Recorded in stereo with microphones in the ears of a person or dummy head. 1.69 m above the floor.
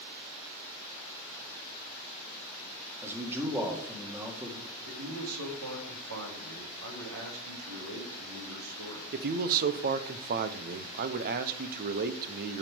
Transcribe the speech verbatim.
As we drew off from the mouth of... If you will so far confide in me, I would ask you to relate to me your story. If you will so far confide in me, I would ask you to relate to me your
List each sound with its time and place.
3.0 s a man speaking: 10° right (ahead or behind), 1.8 m
4.9 s a man speaking: 85° right, 3.5 m
9.1 s a man speaking: 45° right (ahead or behind), 0.8 m